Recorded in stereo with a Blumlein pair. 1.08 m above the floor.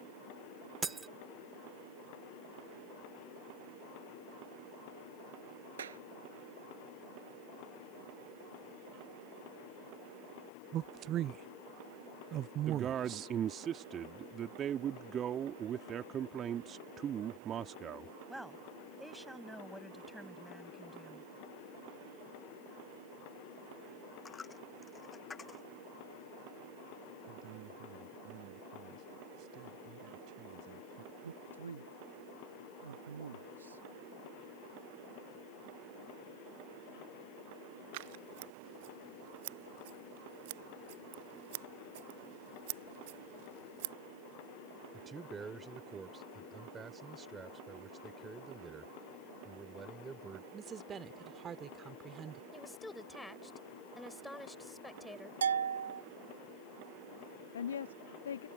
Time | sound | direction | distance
0.8 | breaking glass | 15° right | ?
5.8 | a clap | 65° right | ?
10.7 | a man speaking | 35° right | ?
12.7 | a man speaking | 25° right | ?
18.3 | a woman speaking | 5° right | ?
24.2 | a dropped coin | 15° left | ?
27.3 | a man speaking | 40° right | ?
31.2 | a man speaking | 70° right | ?
37.9 | scissors | 50° right | ?
44.9 | a man speaking | 20° right | ?
50.5 | a woman speaking | 25° right | ?
52.5 | a woman speaking | 5° left | ?
55.4 | a bell | 65° right | ?
57.5 | a woman speaking | 70° left | ?